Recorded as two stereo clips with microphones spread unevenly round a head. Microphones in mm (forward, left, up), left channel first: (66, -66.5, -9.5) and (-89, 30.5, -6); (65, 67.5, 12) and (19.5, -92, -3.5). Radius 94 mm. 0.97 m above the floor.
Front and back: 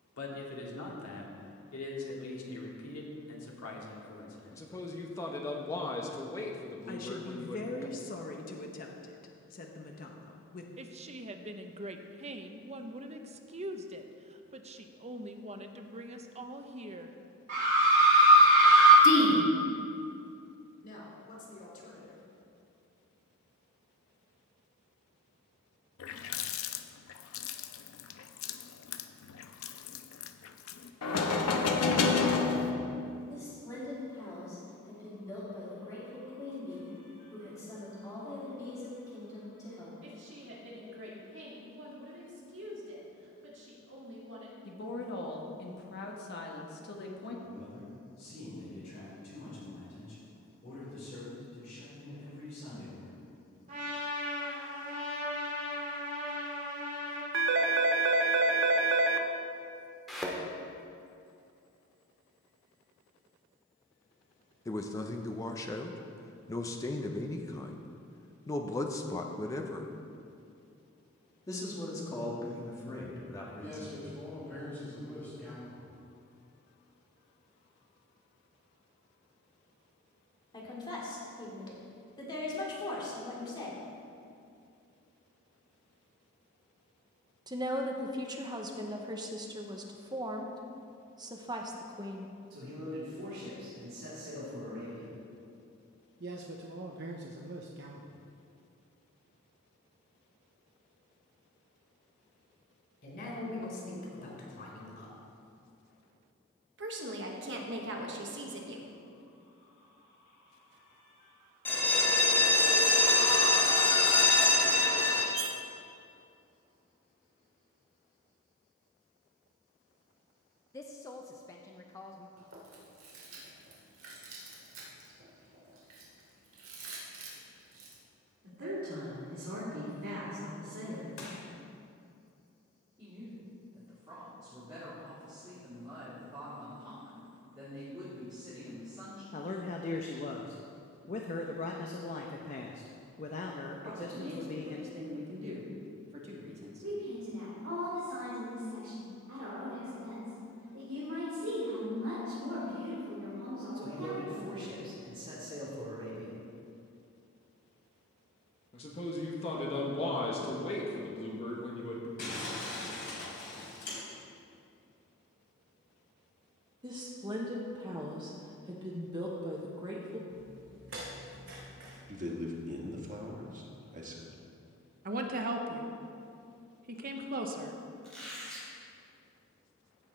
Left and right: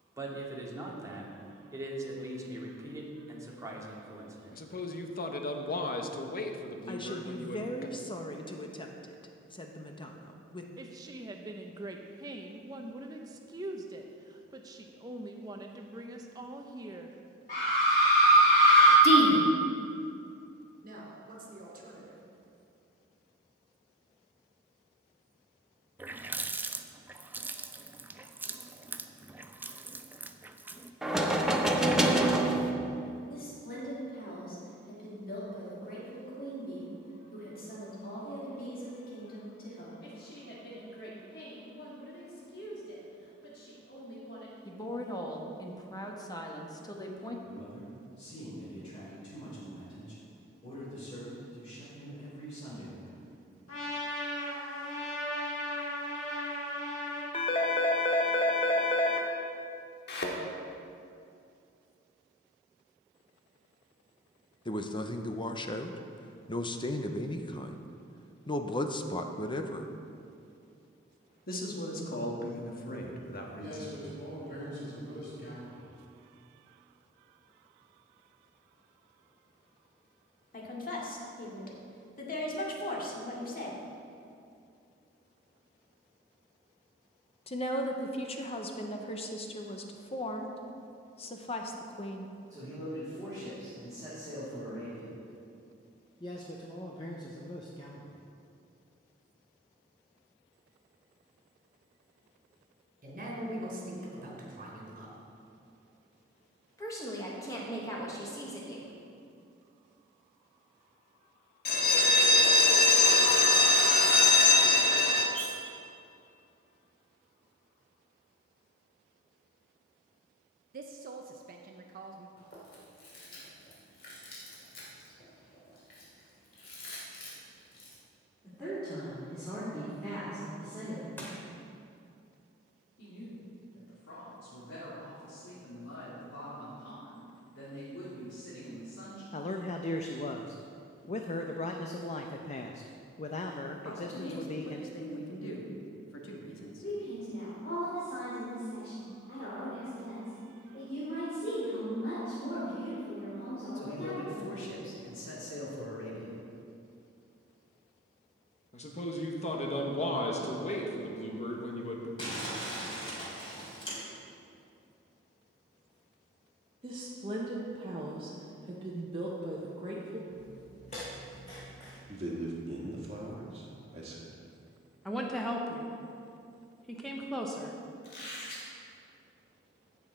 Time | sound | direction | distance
0.2 | a man speaking | 35° right | 1.9 m
4.5 | a man speaking | 45° left | 0.9 m
6.9 | a woman speaking | 10° left | 0.9 m
10.8 | a woman speaking | 165° right | 0.6 m
17.5 | a scream | 130° left | 2.5 m
19.0 | a woman speaking | 20° left | 2 m
20.8 | a woman speaking | 70° right | 3.5 m
26.0 | a running tap | 25° right | 0.5 m
31.0 | knocking | 20° right | 1.0 m
33.3 | a woman speaking | 40° left | 2.5 m
40.0 | a woman speaking | 115° left | 2.5 m
44.6 | a woman speaking | 5° left | 1.4 m
47.5 | a man speaking | 15° left | 3.5 m
53.7 | a trumpet | 95° left | 2.5 m
57.3 | a phone ringing | 135° left | 0.6 m
60.1 | a thud | 60° left | 1.3 m
64.7 | a man speaking | 25° left | 0.6 m
71.5 | a man speaking | 40° left | 1.7 m
73.6 | a man speaking | 50° left | 3.5 m
80.5 | a woman speaking | 35° left | 2 m
87.5 | a woman speaking | 100° left | 0.7 m
92.5 | a man speaking | 150° left | 3 m
96.2 | a man speaking | 140° left | 0.6 m
103.0 | a man speaking | 70° right | 4 m
106.8 | a woman speaking | 150° left | 1.3 m
111.7 | a bell | 50° left | 1.3 m
115.3 | cutlery clinking | 160° left | 0.9 m
120.7 | a woman speaking | 105° right | 0.6 m
122.4 | chewing | 120° left | 2.5 m
128.4 | a woman speaking | 160° left | 2.5 m
131.2 | crushing | 5° right | 2.5 m
133.0 | a woman speaking | 75° left | 3 m
139.3 | a man speaking | 25° left | 0.6 m
143.8 | a man speaking | 90° left | 1.3 m
146.8 | a woman speaking | 120° left | 2.5 m
153.8 | a man speaking | 80° left | 2.5 m
158.7 | a man speaking | 25° left | 1.2 m
162.2 | crumpling | 15° left | 3.5 m
166.8 | a woman speaking | 150° right | 1.0 m
170.3 | footsteps | 120° left | 3.5 m
172.1 | a man speaking | 165° right | 1.5 m
175.1 | a woman speaking | 165° left | 0.9 m
178.0 | a squeak | 55° left | 3.5 m